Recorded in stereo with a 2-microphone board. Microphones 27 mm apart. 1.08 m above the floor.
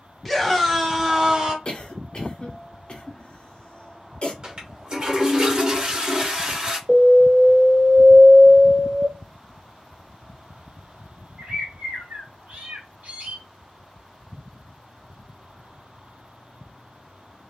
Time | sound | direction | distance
0.2 | a scream | centre (ahead or behind) | 1.1 m
1.6 | a cough | 35° left (ahead or behind) | 0.6 m
4.4 | a toilet flushing | 35° right (ahead or behind) | 1.0 m
6.9 | an alarm | 45° right (ahead or behind) | 1.5 m
11.4 | a bird | 75° right (ahead or behind) | 1.6 m